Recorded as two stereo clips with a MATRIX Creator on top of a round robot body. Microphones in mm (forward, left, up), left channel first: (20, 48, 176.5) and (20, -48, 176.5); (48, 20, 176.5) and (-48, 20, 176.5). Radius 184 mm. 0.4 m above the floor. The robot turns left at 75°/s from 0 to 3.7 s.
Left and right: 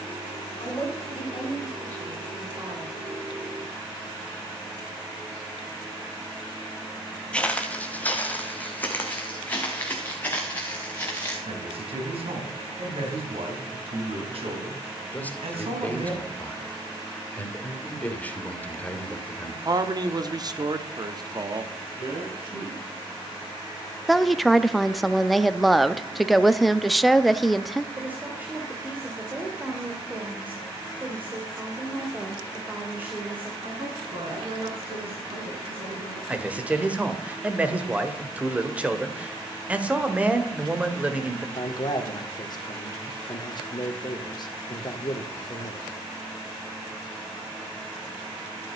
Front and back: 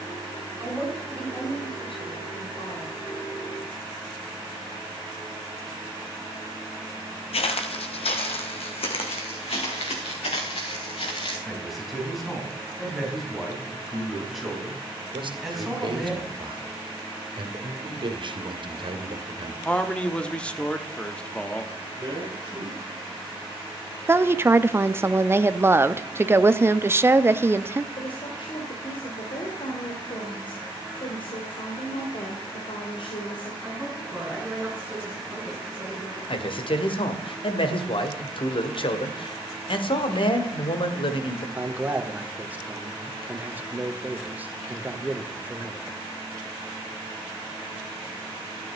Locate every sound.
0.6 s a woman speaking: 125° left, 7 m; by 3.0 s 55° right, 7 m
7.3 s footsteps: 10° left, 0.7 m; by 11.3 s 20° left, 4.5 m
11.4 s a man speaking: 90° right, 4 m
15.1 s a man speaking: 160° left, 2.5 m
19.6 s a man speaking: 75° right, 1.4 m
22.0 s a man speaking: 70° right, 8.5 m
24.1 s a woman speaking: straight behind, 0.9 m
27.9 s a woman speaking: 20° right, 2.5 m
33.6 s a woman speaking: 110° right, 9.5 m
36.3 s a man speaking: 15° right, 1.9 m
41.5 s a man speaking: 110° left, 2.5 m